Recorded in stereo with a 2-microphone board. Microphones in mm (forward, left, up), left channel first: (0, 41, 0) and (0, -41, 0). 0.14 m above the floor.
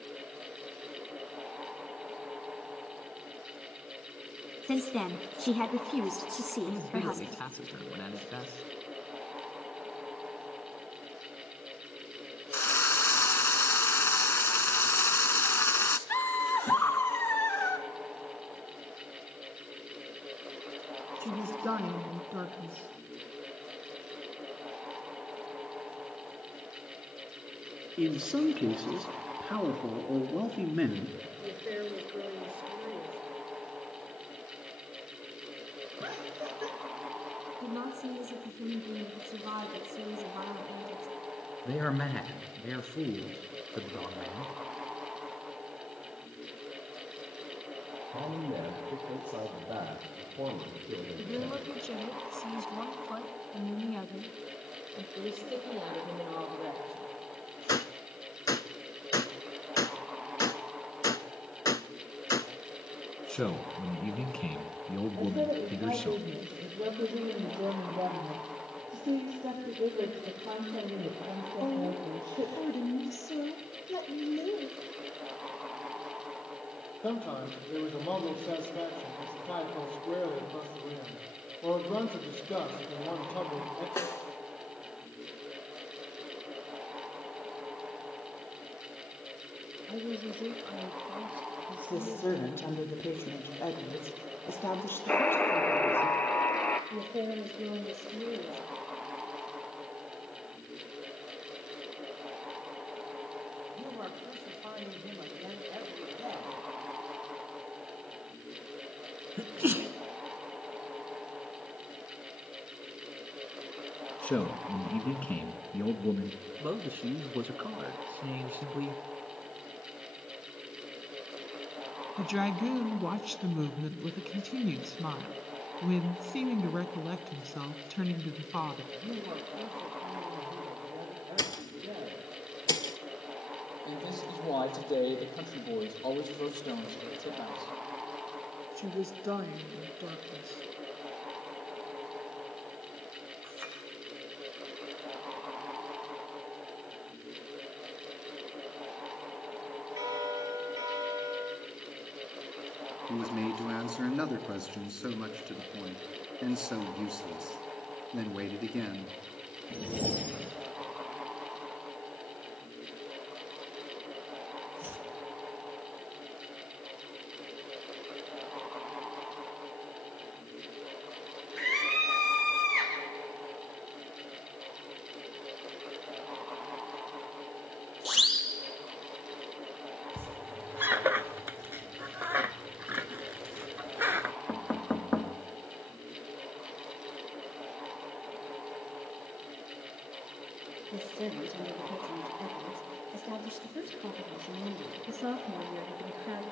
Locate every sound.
4.7 s a woman speaking: centre (ahead or behind), 1.1 m
6.7 s a man speaking: 20° left (ahead or behind), 1.2 m
12.5 s a drill: 35° left (ahead or behind), 0.6 m
16.1 s laughter: 30° left (ahead or behind), 1.5 m
21.2 s a woman speaking: 30° right (ahead or behind), 1.6 m
28.0 s a man speaking: 15° right (ahead or behind), 1.6 m
31.4 s a woman speaking: 20° right (ahead or behind), 2 m
36.0 s laughter: 40° right (ahead or behind), 2 m
37.6 s a woman speaking: 55° right (ahead or behind), 3.5 m
41.6 s a man speaking: 5° left (ahead or behind), 2 m
48.1 s a man speaking: 65° right (ahead or behind), 4.5 m
51.2 s a woman speaking: 10° left (ahead or behind), 1.1 m
55.1 s a woman speaking: 15° right (ahead or behind), 4 m
57.7 s a gunshot: 55° left (ahead or behind), 0.5 m
63.3 s a man speaking: 10° left (ahead or behind), 1.1 m
65.2 s a woman speaking: 60° right (ahead or behind), 4 m
71.6 s a woman speaking: 45° left (ahead or behind), 3.5 m
77.0 s a man speaking: 15° left (ahead or behind), 4.5 m
84.0 s a snare drum: 40° left (ahead or behind), 1.5 m
89.9 s a woman speaking: 20° right (ahead or behind), 1.9 m
91.9 s a woman speaking: 30° left (ahead or behind), 4 m
95.1 s a buzzer: 15° left (ahead or behind), 1.5 m
96.9 s a woman speaking: 40° right (ahead or behind), 4.5 m
103.7 s a man speaking: 35° right (ahead or behind), 6 m
109.4 s a sneeze: 30° right (ahead or behind), 1.3 m
114.2 s a man speaking: 20° left (ahead or behind), 1.4 m
116.6 s a man speaking: 25° right (ahead or behind), 1.1 m
122.2 s a woman speaking: centre (ahead or behind), 1.1 m
128.9 s a man speaking: 80° right, 5 m
131.4 s a pop: 60° left (ahead or behind), 0.7 m
133.8 s a man speaking: 65° left (ahead or behind), 4.5 m
138.8 s a woman speaking: 45° right (ahead or behind), 2 m
143.4 s a clink: 30° right (ahead or behind), 7 m
150.0 s a bell: 55° right (ahead or behind), 3 m
153.1 s a man speaking: 10° right (ahead or behind), 1.8 m
159.7 s a whoosh: 20° left (ahead or behind), 2.5 m
164.8 s chopping: 25° right (ahead or behind), 1.5 m
171.6 s a scream: 5° right (ahead or behind), 8.5 m
178.1 s a siren: 5° right (ahead or behind), 4.5 m
180.2 s a squeak: 30° right (ahead or behind), 0.6 m
184.5 s knocking: 20° left (ahead or behind), 1.3 m
190.9 s a woman speaking: 25° right (ahead or behind), 3.5 m
195.1 s a woman speaking: 40° right (ahead or behind), 3 m